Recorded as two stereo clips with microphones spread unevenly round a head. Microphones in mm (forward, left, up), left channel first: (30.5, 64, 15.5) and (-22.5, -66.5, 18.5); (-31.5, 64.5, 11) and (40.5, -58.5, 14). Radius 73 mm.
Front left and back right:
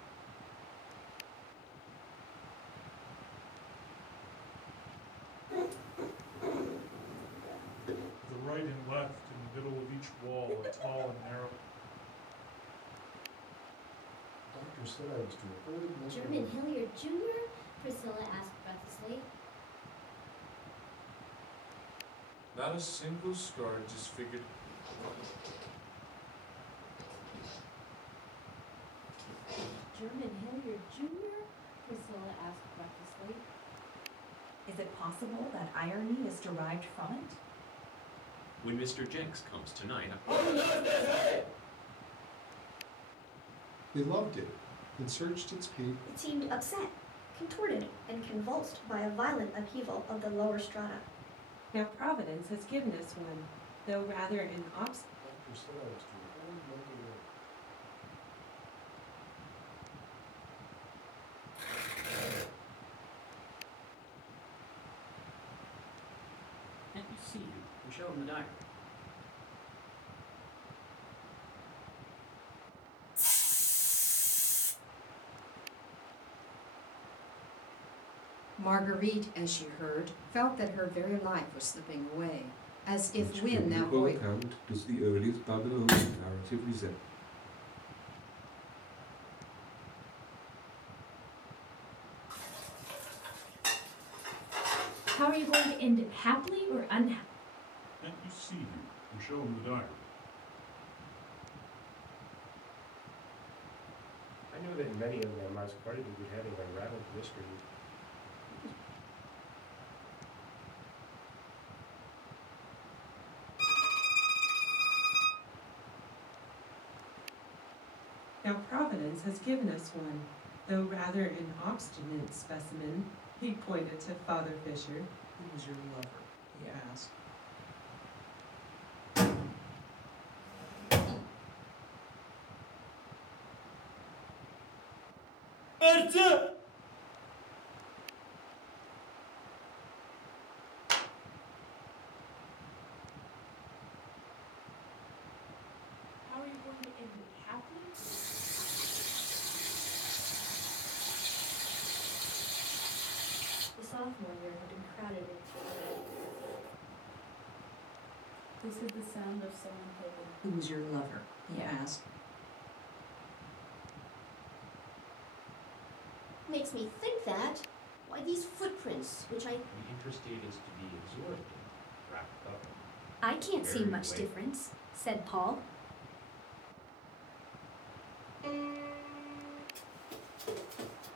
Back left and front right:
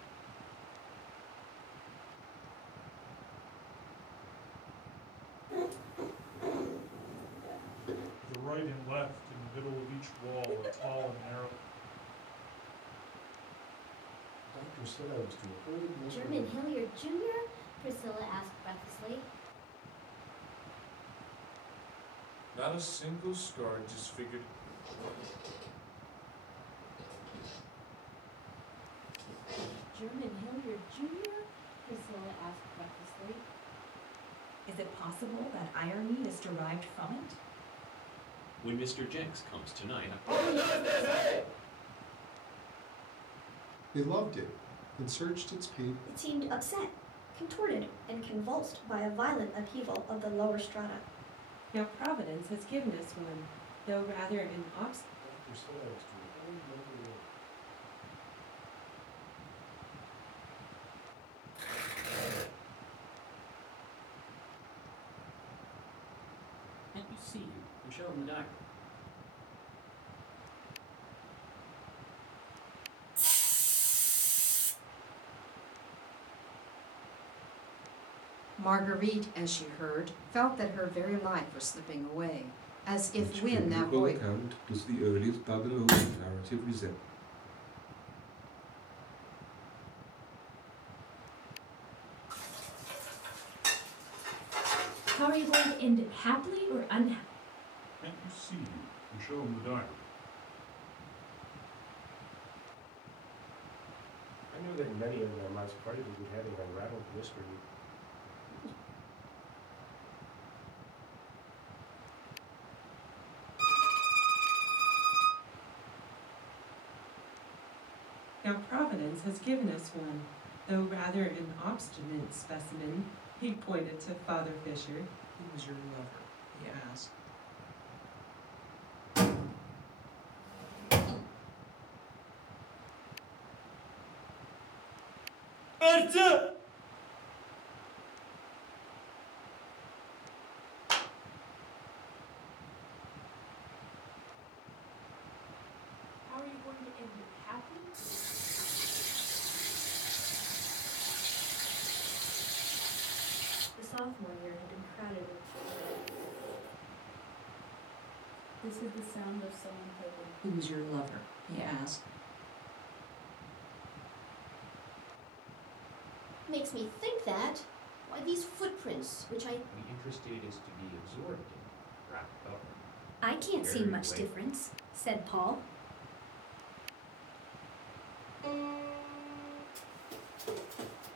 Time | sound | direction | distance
5.5 | a cat meowing | 35° right | 1.6 m
8.2 | a man speaking | 80° left | 1.0 m
10.5 | a giggle | 95° right | 0.9 m
14.5 | a man speaking | 15° right | 1.6 m
16.1 | a woman speaking | 40° left | 1.1 m
22.5 | a man speaking | 20° right | 1.3 m
24.5 | a squeak | 105° left | 1.8 m
29.9 | a woman speaking | 5° left | 1.1 m
34.7 | a woman speaking | 35° right | 1.1 m
38.6 | a man speaking | 70° left | 0.8 m
40.2 | a shout | 25° left | 1.3 m
43.9 | a man speaking | 80° right | 0.7 m
46.1 | a woman speaking | straight ahead | 1.5 m
51.7 | a woman speaking | 15° right | 1.0 m
55.1 | a man speaking | 25° right | 1.3 m
61.5 | tearing paper | 105° left | 1.6 m
66.9 | a man speaking | 95° left | 0.7 m
73.2 | a hiss | 5° right | 0.7 m
78.6 | a woman speaking | 35° left | 0.7 m
83.2 | a man speaking | 40° right | 1.1 m
85.9 | a door slam | 10° right | 0.5 m
92.3 | dishes clattering | 65° right | 0.8 m
95.2 | a woman speaking | 35° right | 1.1 m
98.0 | a man speaking | 35° left | 1.1 m
104.5 | a man speaking | 15° right | 1.1 m
113.6 | a violin | 5° left | 0.8 m
118.4 | a woman speaking | straight ahead | 1.6 m
125.4 | a woman speaking | 40° right | 0.8 m
129.2 | a door slam | straight ahead | 1.5 m
135.8 | a scream | 35° left | 0.5 m
140.9 | a clap | 130° right | 0.6 m
146.3 | a woman speaking | 20° left | 1.4 m
147.9 | a running tap | 35° right | 1.5 m
153.8 | a woman speaking | 25° right | 1.4 m
155.4 | a zipper | straight ahead | 1.4 m
156.9 | typing on a keyboard | 175° right | 0.9 m
160.4 | a woman speaking | straight ahead | 0.7 m
166.5 | a woman speaking | straight ahead | 0.8 m
169.7 | a man speaking | 5° left | 1.5 m
173.2 | a woman speaking | 25° right | 0.6 m
178.4 | a piano | 60° right | 0.9 m
179.8 | running footsteps | 40° right | 1.9 m